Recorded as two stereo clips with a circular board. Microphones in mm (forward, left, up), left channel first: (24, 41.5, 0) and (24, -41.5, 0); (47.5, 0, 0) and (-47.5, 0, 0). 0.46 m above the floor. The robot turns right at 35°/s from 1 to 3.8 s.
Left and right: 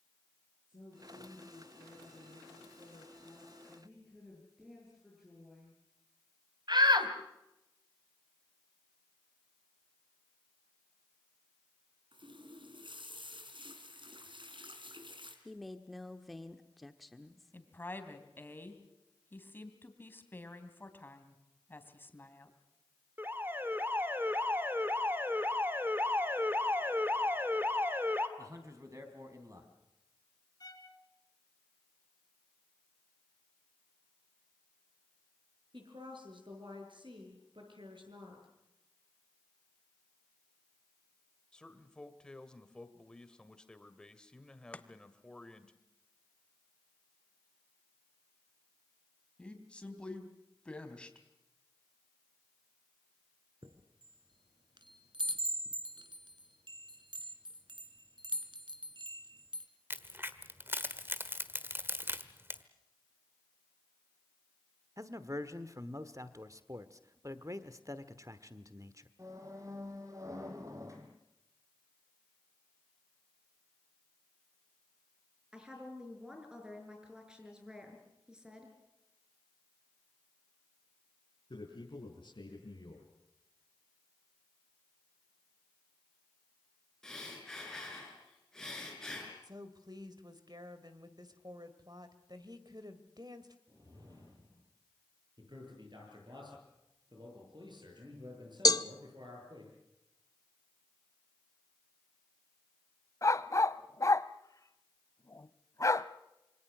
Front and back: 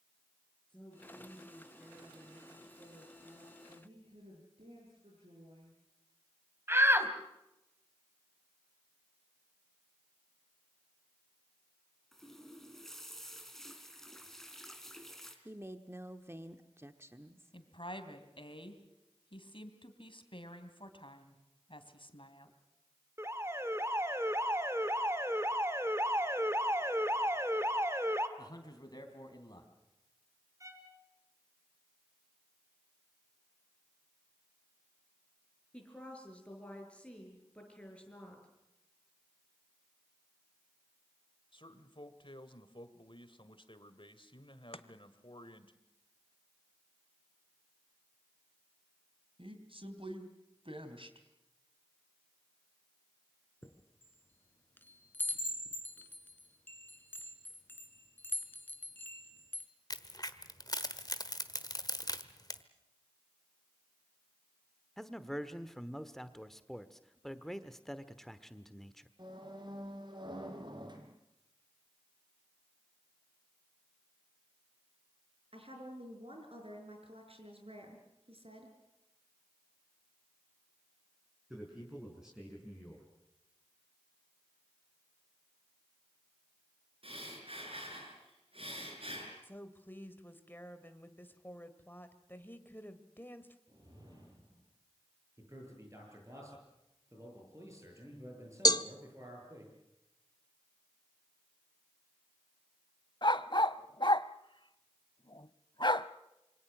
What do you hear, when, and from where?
0.7 s a woman speaking: 80° left, 8 m; by 5.8 s straight behind, 8 m
6.7 s a shout: 115° right, 3 m
12.1 s a running tap: 85° right, 3.5 m
15.4 s a woman speaking: straight behind, 1.1 m
17.5 s a woman speaking: 25° left, 3 m
23.2 s an alarm: 135° right, 1.8 m
28.4 s a man speaking: 45° right, 4.5 m
30.6 s a violin: 125° left, 4 m
35.7 s a woman speaking: 75° right, 7 m
41.5 s a man speaking: 10° left, 2.0 m
44.7 s chopping: 15° left, 1.1 m
49.4 s a woman speaking: 165° left, 3.5 m
53.6 s a chime: 70° right, 2 m
59.9 s a crack: 35° right, 1.3 m
65.0 s a man speaking: 85° right, 1.2 m
69.2 s a squeak: 140° right, 2.5 m
75.5 s a woman speaking: 170° right, 6 m
81.5 s a man speaking: 95° left, 5 m
87.0 s breathing: 170° left, 5.5 m
89.4 s a woman speaking: 65° right, 2.0 m
93.7 s a whoosh: 130° right, 9 m
95.4 s a man speaking: 120° right, 9.5 m
98.7 s a cowbell: 45° left, 0.6 m
103.2 s a dog barking: 35° left, 0.8 m